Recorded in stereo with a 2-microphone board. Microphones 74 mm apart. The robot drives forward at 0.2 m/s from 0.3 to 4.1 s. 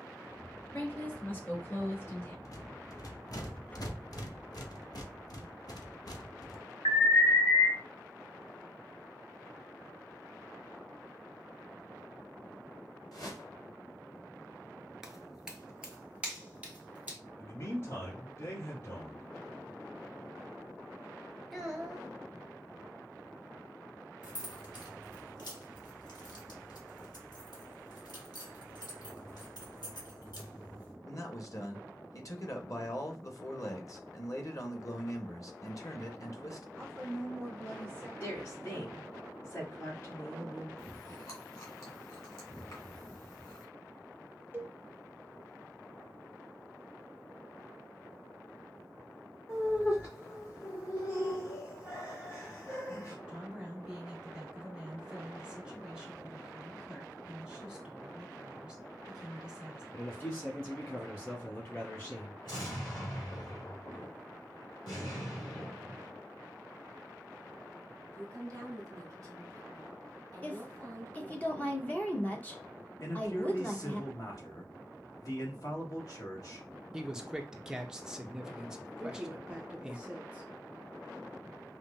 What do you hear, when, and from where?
0.7 s a woman speaking: 30° left (ahead or behind), 2.5 m; by 2.4 s 35° left (ahead or behind), 2.5 m
2.5 s a rattle: 50° left (ahead or behind), 0.8 m; by 6.6 s 60° left (ahead or behind), 0.7 m
6.8 s an alarm: 75° left (ahead or behind), 1.2 m
13.1 s a whoosh: 60° left (ahead or behind), 1.3 m
15.0 s footsteps: 5° right (ahead or behind), 0.8 m; by 17.2 s 20° right (ahead or behind), 1.8 m
17.4 s a man speaking: 45° left (ahead or behind), 2.5 m
21.5 s a child speaking: centre (ahead or behind), 1.5 m
24.2 s keys jangling: 70° left (ahead or behind), 1.1 m
31.1 s a man speaking: 45° left (ahead or behind), 0.9 m
36.8 s a woman speaking: 20° left (ahead or behind), 1.3 m
38.2 s a woman speaking: 50° left (ahead or behind), 3 m
40.8 s chewing: 45° left (ahead or behind), 2.5 m
44.5 s a cowbell: 25° right (ahead or behind), 0.6 m
49.5 s laughter: 40° left (ahead or behind), 0.8 m
53.3 s a woman speaking: 10° right (ahead or behind), 1.9 m
59.9 s a man speaking: 50° left (ahead or behind), 2.5 m
62.5 s an explosion: 65° left (ahead or behind), 2.5 m
68.1 s a woman speaking: 40° right (ahead or behind), 1.5 m
70.4 s a woman speaking: 25° left (ahead or behind), 0.9 m
73.0 s a man speaking: 55° left (ahead or behind), 1.2 m
76.9 s a man speaking: 5° right (ahead or behind), 0.5 m
79.0 s a woman speaking: 15° right (ahead or behind), 1.0 m